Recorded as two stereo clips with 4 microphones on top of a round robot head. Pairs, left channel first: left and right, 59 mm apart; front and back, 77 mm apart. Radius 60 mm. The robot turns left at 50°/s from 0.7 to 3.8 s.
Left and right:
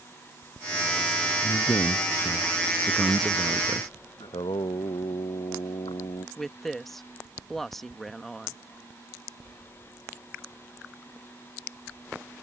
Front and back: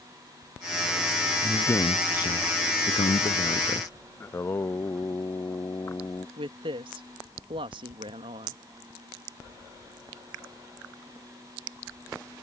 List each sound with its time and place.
1.4 s a man speaking: 65° left; by 3.9 s 55° right
4.2 s singing: 60° left
6.4 s a woman speaking: 175° left